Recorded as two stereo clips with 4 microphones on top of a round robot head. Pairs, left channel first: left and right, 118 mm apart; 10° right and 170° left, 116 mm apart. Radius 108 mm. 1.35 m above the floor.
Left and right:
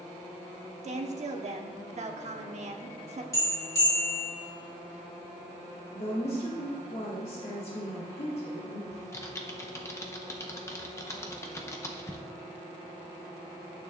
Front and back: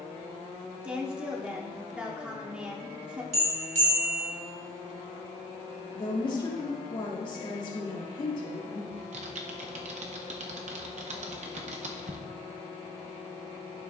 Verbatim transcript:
Stand still then, thou common man, said though Mister White stands whom I painted,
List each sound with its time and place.
0.8 s a woman speaking: 110° right, 1.1 m
3.3 s a bell: 150° left, 2.5 m
5.9 s a woman speaking: 40° left, 1.6 m
8.9 s typing on a keyboard: 155° left, 0.7 m